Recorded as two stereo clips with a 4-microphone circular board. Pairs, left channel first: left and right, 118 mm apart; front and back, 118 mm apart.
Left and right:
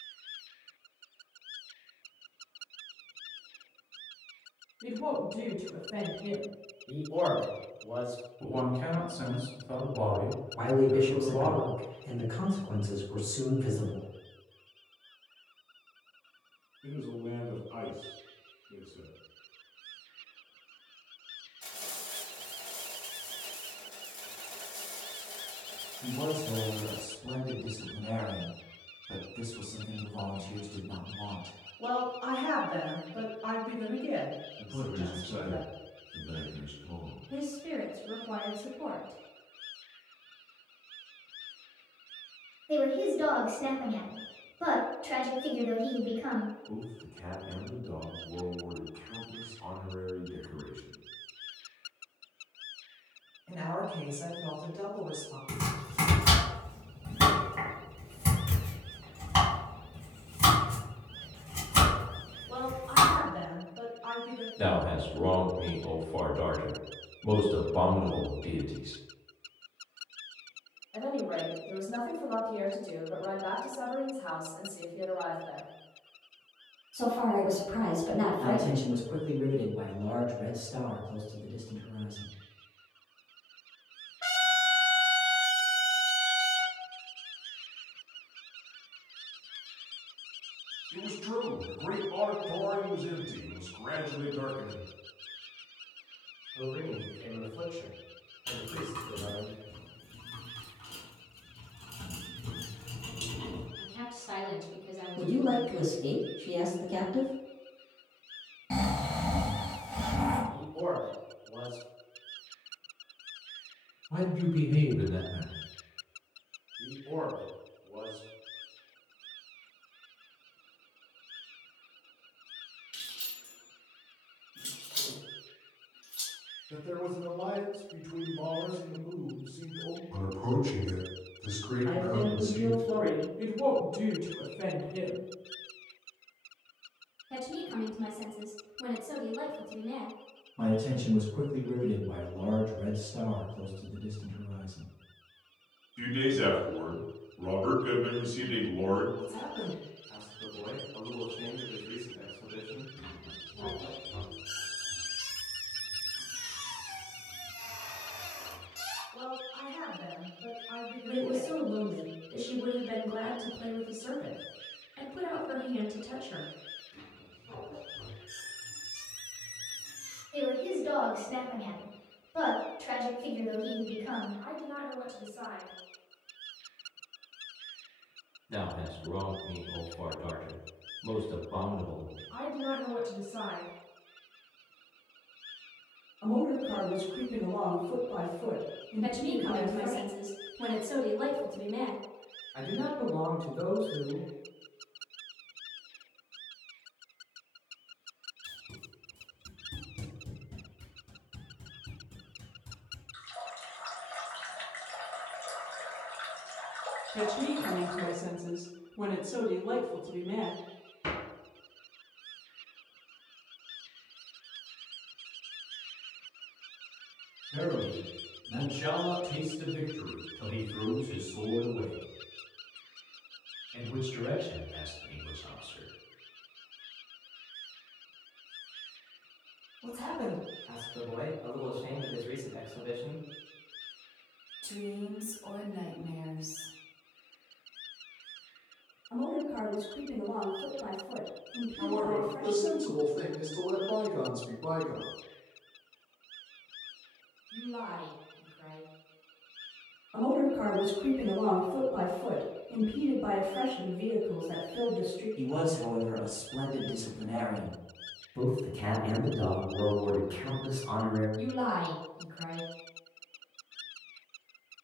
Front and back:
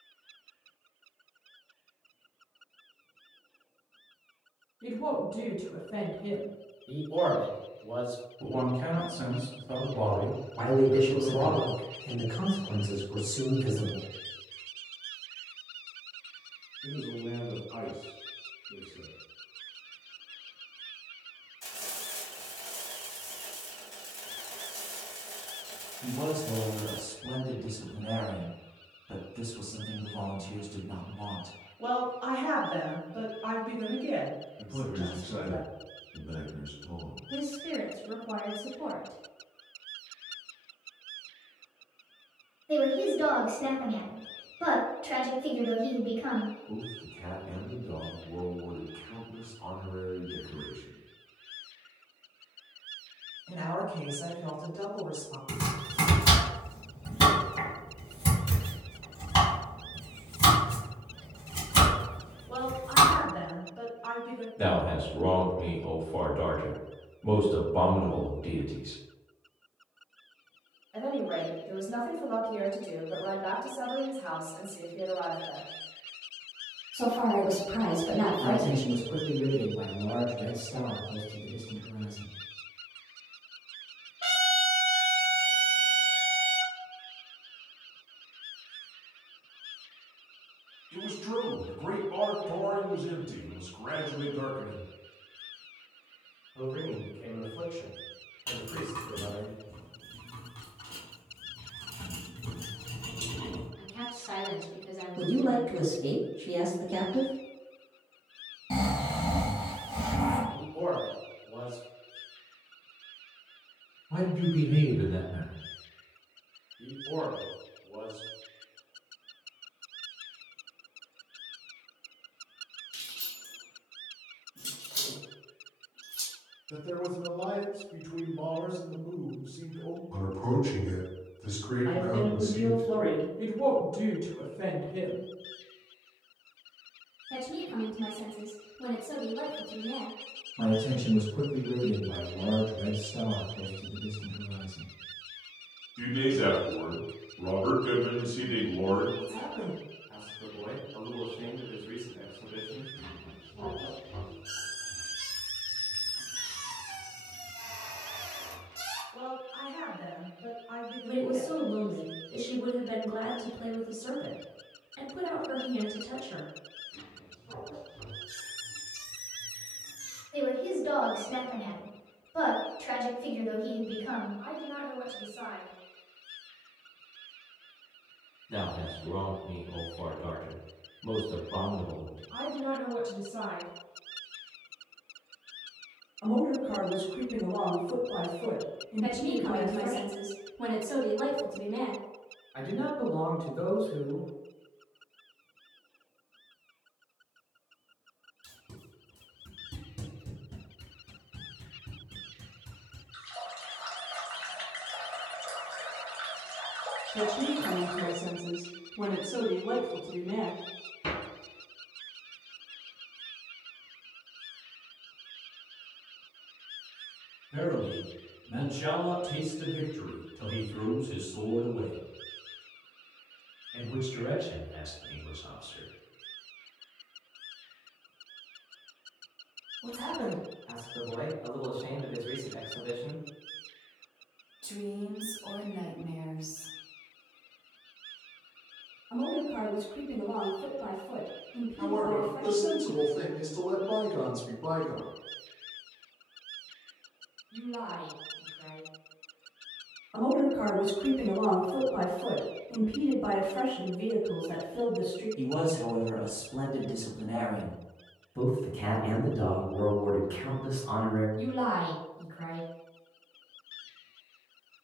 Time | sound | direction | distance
4.8 | a woman speaking | 30° right | 1.9 m
6.9 | a man speaking | 120° right | 1.0 m
8.4 | a man speaking | 150° left | 1.0 m
10.5 | a man speaking | 75° left | 1.6 m
16.8 | a man speaking | 130° right | 1.2 m
21.6 | frying | 90° right | 1.8 m
26.0 | a man speaking | 135° left | 1.5 m
31.8 | a woman speaking | 110° right | 1.3 m
34.6 | a man speaking | 140° right | 1.1 m
37.3 | a woman speaking | 135° right | 1.1 m
42.7 | a woman speaking | 125° right | 0.9 m
46.7 | a man speaking | 130° right | 1.2 m
53.5 | a woman speaking | 20° left | 1.6 m
55.5 | chopping | 25° right | 1.9 m
62.5 | a woman speaking | 30° right | 1.6 m
64.6 | a man speaking | 45° left | 1.0 m
70.9 | a woman speaking | 85° left | 1.2 m
76.9 | a woman speaking | 80° left | 1.0 m
78.4 | a man speaking | 15° right | 1.3 m
84.2 | a trumpet | 150° left | 0.7 m
90.9 | a man speaking | 115° right | 1.5 m
96.5 | a man speaking | 55° left | 1.7 m
98.5 | a rattle | 70° left | 1.1 m
103.8 | a woman speaking | 100° right | 1.7 m
105.2 | a woman speaking | 125° right | 1.2 m
108.7 | snoring | 5° left | 0.7 m
110.5 | a man speaking | 90° right | 1.6 m
114.1 | a man speaking | 60° left | 1.9 m
116.8 | a man speaking | 90° right | 1.8 m
122.9 | keys jangling | 15° right | 0.9 m
126.7 | a man speaking | 155° left | 1.4 m
130.1 | a man speaking | 95° right | 1.8 m
131.8 | a man speaking | 105° left | 1.0 m
133.4 | a woman speaking | 175° left | 1.5 m
137.3 | a woman speaking | 5° right | 1.7 m
140.6 | a man speaking | 20° left | 1.4 m
146.0 | a man speaking | straight ahead | 1.1 m
149.2 | a man speaking | 120° left | 1.4 m
153.0 | a squeak | 70° left | 1.1 m
159.1 | a woman speaking | 60° right | 1.7 m
161.1 | a woman speaking | 165° right | 1.3 m
166.9 | a squeak | 35° left | 1.2 m
170.3 | a woman speaking | 45° left | 1.7 m
174.4 | a woman speaking | 40° right | 1.4 m
178.5 | a man speaking | 40° left | 1.5 m
182.3 | a woman speaking | 150° left | 1.6 m
186.2 | a woman speaking | 100° left | 1.3 m
189.0 | a woman speaking | 80° right | 1.5 m
192.5 | a man speaking | 120° right | 1.5 m
198.4 | tape being pulled | 130° left | 0.8 m
203.1 | a running tap | 120° left | 0.6 m
207.1 | a woman speaking | 130° right | 1.4 m
211.0 | a cupboard door | 35° right | 1.4 m
217.5 | a man speaking | 40° left | 1.4 m
223.7 | a man speaking | 20° left | 1.1 m
229.8 | a man speaking | 45° right | 1.3 m
234.6 | a woman speaking | 55° left | 1.0 m
239.1 | a woman speaking | 65° left | 1.7 m
241.8 | a woman speaking | 90° right | 1.3 m
247.5 | a woman speaking | 140° left | 1.4 m
250.1 | a woman speaking | 45° right | 1.6 m
255.4 | a man speaking | 10° right | 1.1 m
258.4 | a man speaking | 50° left | 1.6 m
261.4 | a woman speaking | 50° right | 1.8 m